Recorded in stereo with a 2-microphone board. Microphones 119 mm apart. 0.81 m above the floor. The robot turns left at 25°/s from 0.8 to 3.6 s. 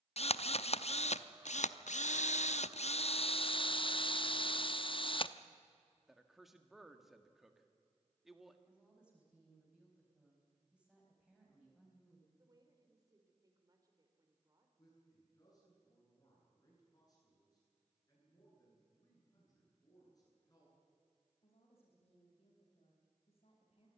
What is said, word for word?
That accursed bird, said the cook. It will. And while this was being revealed to Philip, he sat apparently unmoved. The waiter didn't seem to think much of it when he brought it. With a dozen or more great hospitals and more than three hundred boards of health. As all this was being revealed to Philip, he sat apparently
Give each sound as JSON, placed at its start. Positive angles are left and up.
{"t": 0.2, "sound": "a drill", "azimuth_deg": 115, "distance_m": 0.6}
{"t": 6.1, "sound": "a man speaking", "side_deg": 0, "distance_m": 1.7}
{"t": 8.7, "sound": "a woman speaking", "side_deg": -10, "distance_m": 5.0}
{"t": 12.4, "sound": "a woman speaking", "side_deg": -30, "distance_m": 3.0}
{"t": 14.8, "sound": "a man speaking", "side_deg": 35, "distance_m": 10.0}
{"t": 21.4, "sound": "a woman speaking", "side_deg": 60, "distance_m": 4.0}